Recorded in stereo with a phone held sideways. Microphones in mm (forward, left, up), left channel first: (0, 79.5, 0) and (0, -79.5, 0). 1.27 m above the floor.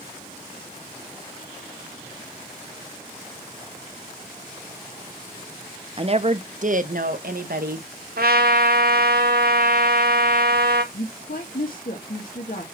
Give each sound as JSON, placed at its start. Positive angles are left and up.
{"t": 6.0, "sound": "a woman speaking", "side_deg": -35, "distance_m": 0.9}
{"t": 8.2, "sound": "a trumpet", "side_deg": -75, "distance_m": 1.9}
{"t": 10.9, "sound": "a woman speaking", "side_deg": 60, "distance_m": 2.0}